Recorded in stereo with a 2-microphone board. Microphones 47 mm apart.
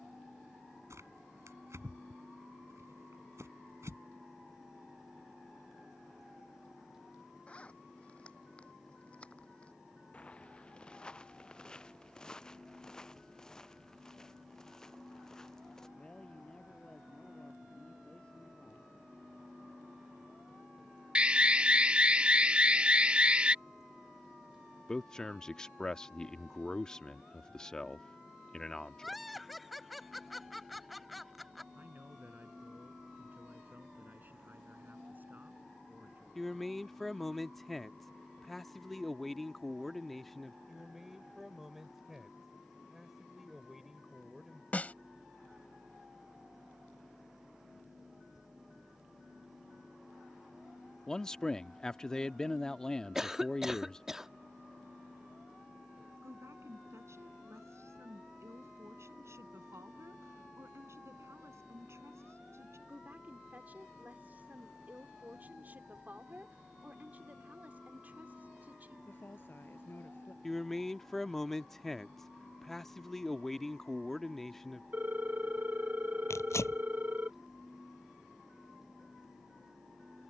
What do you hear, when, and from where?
0.9 s tearing paper: 80° right
7.5 s a zipper: 25° left (ahead or behind)
10.1 s footsteps: 25° left (ahead or behind); by 15.9 s 10° left (ahead or behind)
16.0 s a man speaking: 20° left (ahead or behind)
21.1 s an alarm: 25° right (ahead or behind)
24.9 s a man speaking: 15° left (ahead or behind)
29.0 s laughter: centre (ahead or behind)
31.8 s a man speaking: 40° right (ahead or behind)
36.4 s a man speaking: 5° left (ahead or behind)
40.7 s a man speaking: 5° right (ahead or behind)
44.7 s a snare drum: 35° left (ahead or behind)
51.1 s a man speaking: 10° left (ahead or behind)
53.1 s a cough: 10° right (ahead or behind)
56.2 s a woman speaking: 75° right (ahead or behind)
62.9 s a woman speaking: 40° right (ahead or behind)
69.1 s a woman speaking: 45° left (ahead or behind)
70.4 s a man speaking: 5° left (ahead or behind)
74.9 s a ringtone: 40° right (ahead or behind)
76.3 s tearing paper: 80° left